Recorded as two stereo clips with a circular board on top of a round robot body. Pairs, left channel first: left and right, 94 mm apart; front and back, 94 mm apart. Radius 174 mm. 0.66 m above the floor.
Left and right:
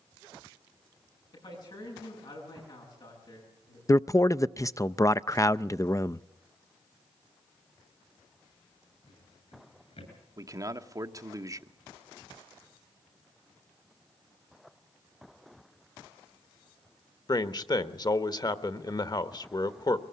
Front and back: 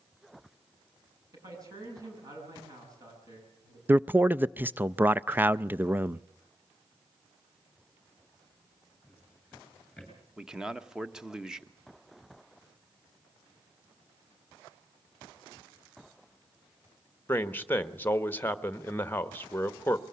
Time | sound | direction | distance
1.3 | a man speaking | 125° left | 9 m
3.9 | a man speaking | 120° left | 0.5 m
9.0 | a drawer | 90° left | 9 m
10.4 | a man speaking | 100° right | 1.3 m
17.3 | a man speaking | 65° left | 1.3 m